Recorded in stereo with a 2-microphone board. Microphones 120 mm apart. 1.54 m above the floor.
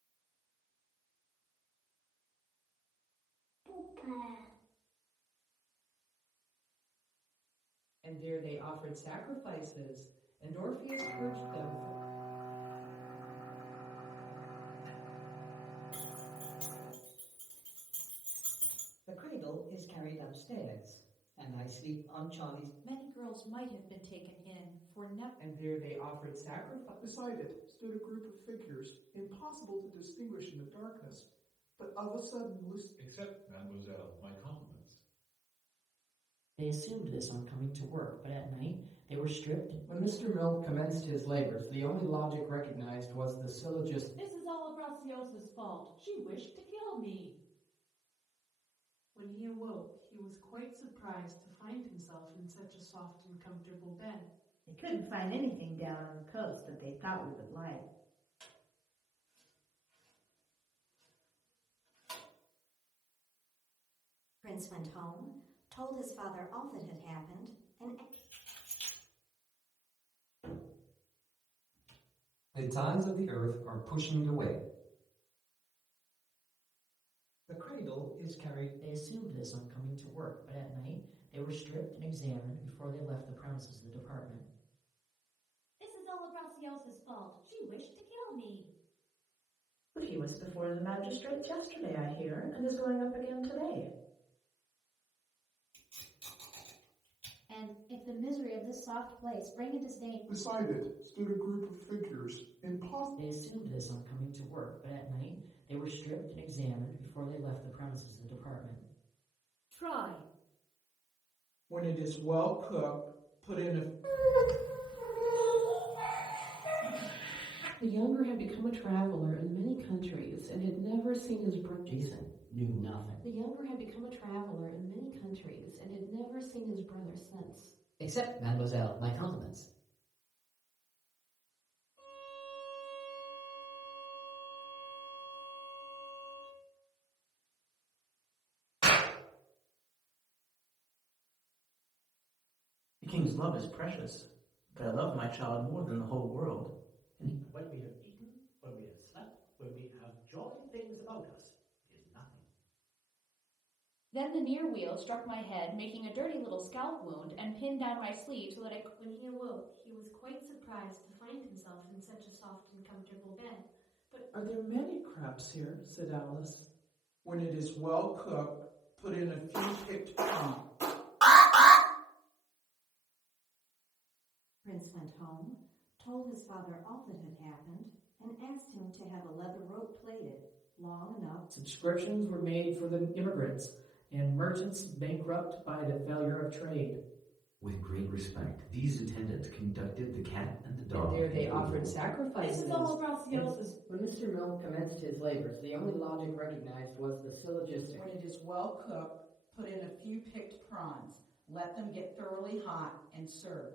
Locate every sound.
3.6 s a child speaking: 5° right (ahead or behind), 0.6 m
8.0 s a woman speaking: 55° left (ahead or behind), 1.4 m
10.9 s a microwave: 35° left (ahead or behind), 1.6 m
15.9 s keys jangling: 10° left (ahead or behind), 1.4 m
19.1 s a man speaking: 65° left (ahead or behind), 0.7 m
22.8 s a woman speaking: 45° left (ahead or behind), 0.5 m
25.4 s a woman speaking: 25° left (ahead or behind), 1.7 m
27.0 s a woman speaking: 50° left (ahead or behind), 1.5 m
33.0 s a man speaking: 15° left (ahead or behind), 1.6 m
36.6 s a man speaking: 85° right, 0.5 m
39.9 s a man speaking: 60° left (ahead or behind), 1.5 m
44.2 s a woman speaking: 70° left (ahead or behind), 0.6 m
49.1 s a woman speaking: 30° left (ahead or behind), 1.6 m
54.7 s a woman speaking: 10° right (ahead or behind), 1.3 m
58.4 s a squeak: centre (ahead or behind), 1.6 m
64.4 s a woman speaking: centre (ahead or behind), 0.7 m
68.1 s keys jangling: 15° left (ahead or behind), 0.9 m
70.4 s a cupboard door: 80° left, 1.1 m
72.5 s a man speaking: 40° left (ahead or behind), 1.9 m
77.5 s a man speaking: 25° left (ahead or behind), 1.8 m
78.8 s a man speaking: 5° right (ahead or behind), 1.1 m
85.8 s a woman speaking: 90° left, 0.8 m
90.0 s a woman speaking: 20° left (ahead or behind), 1.5 m
95.7 s tape being pulled: 50° left (ahead or behind), 1.3 m
97.5 s a woman speaking: 10° right (ahead or behind), 1.2 m
100.3 s a woman speaking: 35° left (ahead or behind), 1.8 m
103.2 s a man speaking: 60° left (ahead or behind), 1.0 m
109.7 s a woman speaking: 60° left (ahead or behind), 0.8 m
111.7 s a woman speaking: 70° left (ahead or behind), 1.4 m
114.0 s laughter: 45° left (ahead or behind), 0.6 m
117.8 s a woman speaking: 45° left (ahead or behind), 1.7 m
121.9 s a man speaking: 5° left (ahead or behind), 1.6 m
123.2 s a woman speaking: 40° left (ahead or behind), 2.0 m
128.0 s a man speaking: 35° left (ahead or behind), 0.6 m
132.0 s a violin: 35° left (ahead or behind), 0.8 m
138.8 s a clap: 50° left (ahead or behind), 1.6 m
143.0 s a man speaking: 5° left (ahead or behind), 0.9 m
147.4 s a man speaking: 15° left (ahead or behind), 1.5 m
154.1 s a woman speaking: 50° left (ahead or behind), 0.5 m
159.0 s a woman speaking: 60° left (ahead or behind), 1.2 m
164.3 s a woman speaking: 55° left (ahead or behind), 1.6 m
167.2 s a woman speaking: 35° left (ahead or behind), 1.5 m
169.5 s footsteps: 25° left (ahead or behind), 1.6 m; by 170.9 s 30° left (ahead or behind), 1.7 m
171.2 s an alarm: 5° left (ahead or behind), 0.8 m
174.6 s a woman speaking: 55° left (ahead or behind), 1.7 m
181.5 s a man speaking: 50° left (ahead or behind), 1.1 m
187.6 s a man speaking: 40° left (ahead or behind), 1.7 m
190.9 s a woman speaking: 40° left (ahead or behind), 1.4 m
192.4 s a woman speaking: 80° left, 1.0 m
193.9 s a man speaking: 45° left (ahead or behind), 0.7 m
197.9 s a woman speaking: 45° left (ahead or behind), 2.0 m